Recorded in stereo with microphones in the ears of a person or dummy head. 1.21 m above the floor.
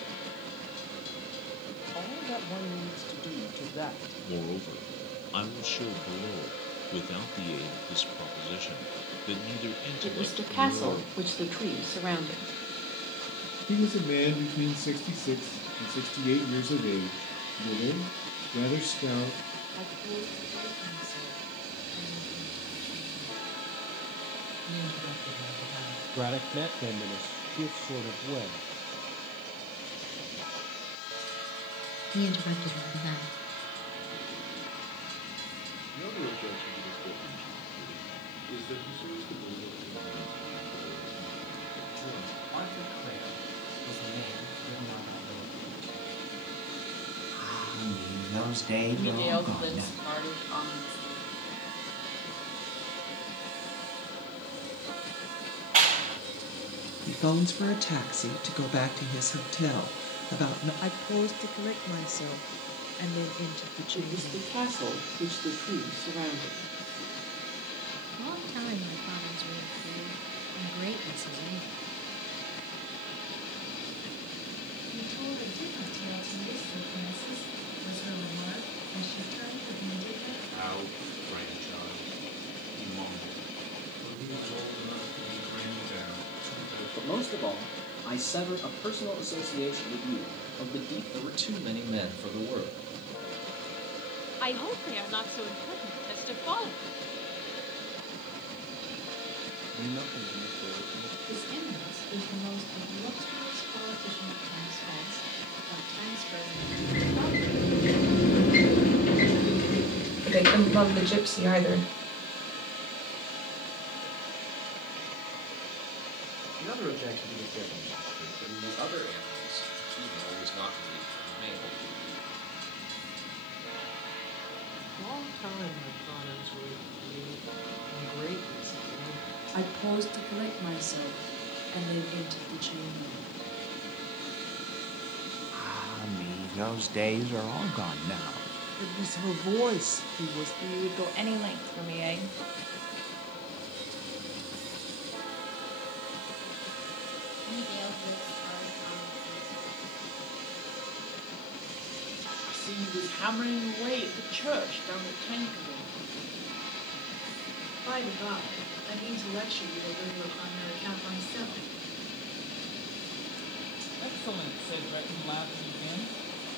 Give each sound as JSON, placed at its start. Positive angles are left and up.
{"t": 1.9, "sound": "a woman speaking", "side_deg": 15, "distance_m": 1.0}
{"t": 4.2, "sound": "a man speaking", "side_deg": 40, "distance_m": 0.5}
{"t": 10.0, "sound": "a woman speaking", "side_deg": -5, "distance_m": 1.7}
{"t": 13.7, "sound": "a man speaking", "side_deg": 50, "distance_m": 0.9}
{"t": 19.8, "sound": "a woman speaking", "side_deg": -45, "distance_m": 4.5}
{"t": 24.7, "sound": "a woman speaking", "side_deg": -50, "distance_m": 3.5}
{"t": 26.1, "sound": "a man speaking", "side_deg": -10, "distance_m": 0.6}
{"t": 32.1, "sound": "a woman speaking", "side_deg": 55, "distance_m": 1.4}
{"t": 35.9, "sound": "a man speaking", "side_deg": 40, "distance_m": 1.3}
{"t": 42.5, "sound": "a man speaking", "side_deg": -70, "distance_m": 5.5}
{"t": 47.3, "sound": "a man speaking", "side_deg": -70, "distance_m": 5.5}
{"t": 48.9, "sound": "a woman speaking", "side_deg": 20, "distance_m": 1.9}
{"t": 55.7, "sound": "a clap", "side_deg": -40, "distance_m": 1.2}
{"t": 57.1, "sound": "a woman speaking", "side_deg": 50, "distance_m": 0.8}
{"t": 60.8, "sound": "a woman speaking", "side_deg": 55, "distance_m": 0.5}
{"t": 63.9, "sound": "a woman speaking", "side_deg": -30, "distance_m": 2.5}
{"t": 68.2, "sound": "a woman speaking", "side_deg": -50, "distance_m": 0.8}
{"t": 74.9, "sound": "a woman speaking", "side_deg": 65, "distance_m": 4.0}
{"t": 80.5, "sound": "a man speaking", "side_deg": -45, "distance_m": 5.0}
{"t": 87.0, "sound": "a man speaking", "side_deg": 15, "distance_m": 1.2}
{"t": 91.1, "sound": "a man speaking", "side_deg": -30, "distance_m": 2.0}
{"t": 94.4, "sound": "a woman speaking", "side_deg": 10, "distance_m": 0.6}
{"t": 99.7, "sound": "a man speaking", "side_deg": -35, "distance_m": 0.8}
{"t": 101.3, "sound": "a woman speaking", "side_deg": -40, "distance_m": 3.5}
{"t": 106.5, "sound": "a sliding door", "side_deg": 40, "distance_m": 1.2}
{"t": 110.2, "sound": "a woman speaking", "side_deg": 5, "distance_m": 5.0}
{"t": 116.6, "sound": "a man speaking", "side_deg": -10, "distance_m": 3.0}
{"t": 118.4, "sound": "a man speaking", "side_deg": -30, "distance_m": 2.5}
{"t": 125.0, "sound": "a woman speaking", "side_deg": 10, "distance_m": 1.5}
{"t": 129.5, "sound": "a woman speaking", "side_deg": -75, "distance_m": 2.0}
{"t": 135.5, "sound": "a man speaking", "side_deg": -5, "distance_m": 0.5}
{"t": 138.8, "sound": "a woman speaking", "side_deg": -20, "distance_m": 0.9}
{"t": 140.6, "sound": "a woman speaking", "side_deg": -35, "distance_m": 1.4}
{"t": 147.4, "sound": "a woman speaking", "side_deg": 50, "distance_m": 1.7}
{"t": 152.5, "sound": "a woman speaking", "side_deg": 0, "distance_m": 2.5}
{"t": 157.8, "sound": "a woman speaking", "side_deg": 0, "distance_m": 4.5}
{"t": 164.0, "sound": "a man speaking", "side_deg": 25, "distance_m": 1.5}